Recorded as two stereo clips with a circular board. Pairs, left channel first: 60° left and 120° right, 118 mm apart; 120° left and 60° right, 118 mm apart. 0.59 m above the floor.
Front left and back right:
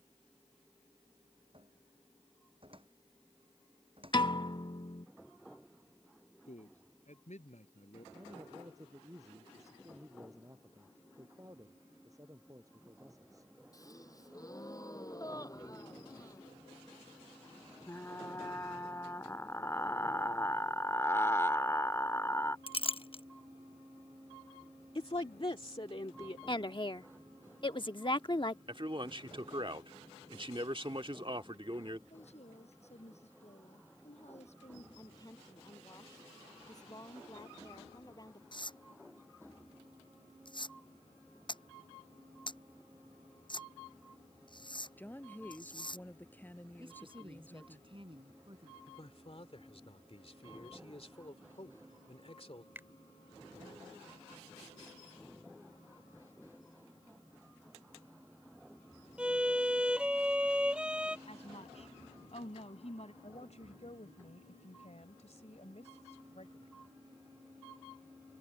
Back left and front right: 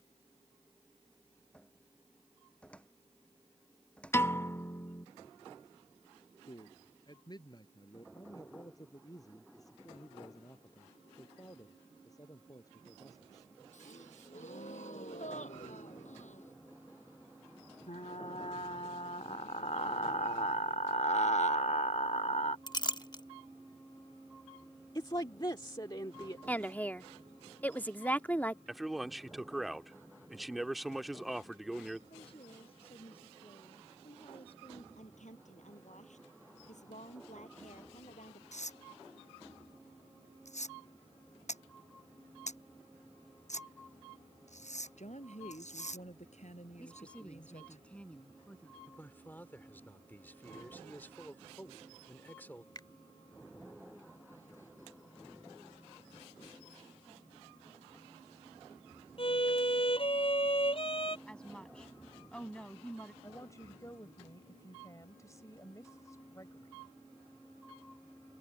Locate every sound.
1.5 s a cupboard door: 160° right
4.1 s a piano: 65° left
6.5 s a man speaking: 65° left
8.2 s a man speaking: straight behind
13.7 s a gasp: 120° left
17.9 s frying: 125° left
22.7 s a clink: 75° left
24.9 s a woman speaking: 80° left
26.5 s a woman speaking: 50° left
28.7 s a man speaking: 150° right
32.1 s a woman speaking: 80° left
35.0 s a woman speaking: 115° left
38.5 s tearing paper: 110° left
45.0 s a woman speaking: 135° left
46.8 s a woman speaking: 160° right
48.9 s a man speaking: 50° left
52.8 s a finger snap: 170° left
59.2 s a violin: 160° left
61.3 s a woman speaking: 35° left
63.2 s a woman speaking: 60° left